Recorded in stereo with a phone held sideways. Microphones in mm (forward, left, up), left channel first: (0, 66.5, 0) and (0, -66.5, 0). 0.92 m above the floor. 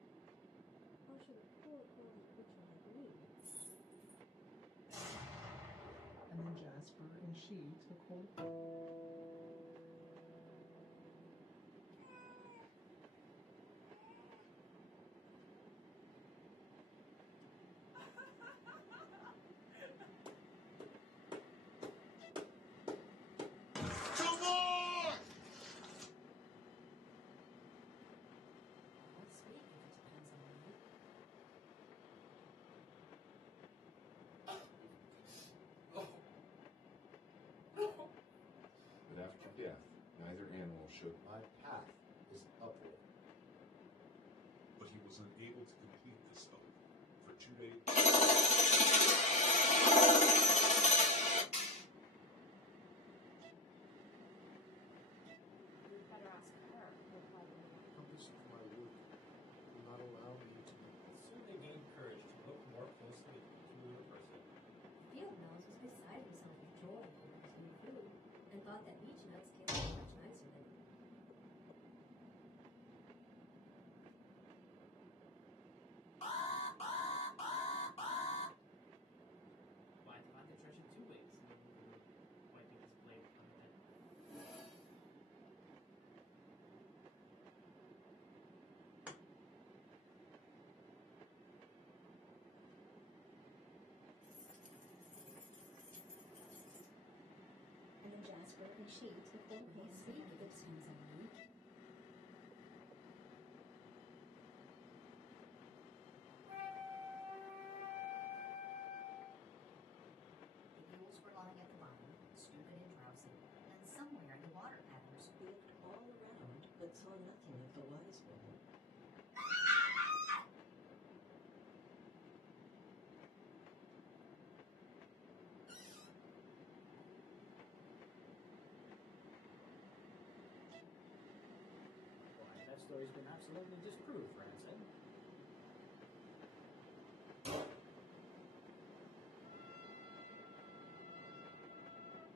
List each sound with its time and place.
1.1 s a woman speaking: 35° left (ahead or behind), 0.8 m
3.4 s keys jangling: 25° right (ahead or behind), 0.8 m
4.9 s an explosion: 20° right (ahead or behind), 1.6 m
6.3 s a woman speaking: 5° left (ahead or behind), 0.7 m
8.4 s a guitar: 55° left (ahead or behind), 1.5 m
11.9 s a cat meowing: 70° right (ahead or behind), 1.0 m
17.9 s laughter: 25° right (ahead or behind), 0.9 m
20.2 s a clap: 40° right (ahead or behind), 1.4 m
23.8 s a shout: centre (ahead or behind), 0.6 m
29.0 s a woman speaking: 30° right (ahead or behind), 1.8 m
34.5 s crying: 25° right (ahead or behind), 1.7 m
39.1 s a man speaking: 45° left (ahead or behind), 0.7 m
41.2 s a man speaking: 55° right (ahead or behind), 1.4 m
44.8 s a man speaking: 30° right (ahead or behind), 0.8 m
47.9 s hammering: 60° left (ahead or behind), 0.5 m
51.5 s a clap: 50° left (ahead or behind), 1.1 m
55.9 s a woman speaking: 25° left (ahead or behind), 0.5 m
57.9 s a man speaking: 35° left (ahead or behind), 0.6 m
61.0 s a man speaking: 25° right (ahead or behind), 1.8 m
65.0 s a woman speaking: 10° left (ahead or behind), 1.4 m
69.7 s a door slam: 25° right (ahead or behind), 1.4 m
76.2 s an alarm: 50° left (ahead or behind), 0.7 m
80.0 s a man speaking: 60° left (ahead or behind), 1.5 m
83.9 s a zipper: centre (ahead or behind), 1.0 m
89.1 s chopping: 10° right (ahead or behind), 0.6 m
94.2 s keys jangling: 70° left (ahead or behind), 0.6 m
98.0 s a woman speaking: 55° right (ahead or behind), 1.2 m
99.7 s a woman speaking: 70° right (ahead or behind), 0.9 m
106.5 s a flute: 50° right (ahead or behind), 1.4 m
110.8 s a woman speaking: 10° right (ahead or behind), 1.5 m
115.4 s a woman speaking: 60° right (ahead or behind), 1.8 m
119.4 s a scream: 20° right (ahead or behind), 1.8 m
125.7 s a cupboard door: 75° right (ahead or behind), 1.6 m
132.4 s a man speaking: 30° left (ahead or behind), 0.6 m
137.4 s a gunshot: 50° right (ahead or behind), 0.6 m
139.4 s a trumpet: 30° right (ahead or behind), 0.9 m